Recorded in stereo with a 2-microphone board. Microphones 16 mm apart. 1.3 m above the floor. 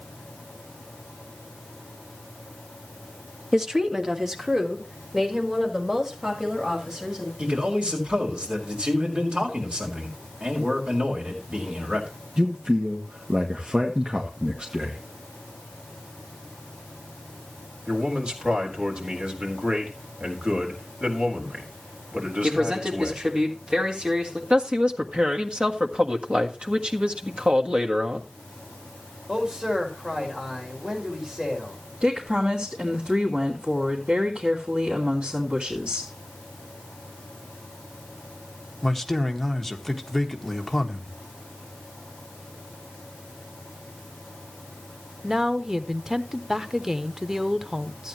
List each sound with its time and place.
3.5 s a woman speaking: 30° right (ahead or behind), 1.5 m; by 7.3 s 25° right (ahead or behind), 7 m
7.4 s a man speaking: 75° right (ahead or behind), 4.5 m
12.4 s a man speaking: 65° right (ahead or behind), 1.6 m
17.9 s a man speaking: 75° right (ahead or behind), 4 m
22.4 s a man speaking: 55° right (ahead or behind), 3.5 m
24.5 s a woman speaking: 85° right, 1.5 m
29.3 s a man speaking: 25° right (ahead or behind), 5.5 m
32.0 s a woman speaking: 85° right, 2.5 m
38.8 s a man speaking: 10° left (ahead or behind), 1.7 m
45.2 s a woman speaking: 35° right (ahead or behind), 1.0 m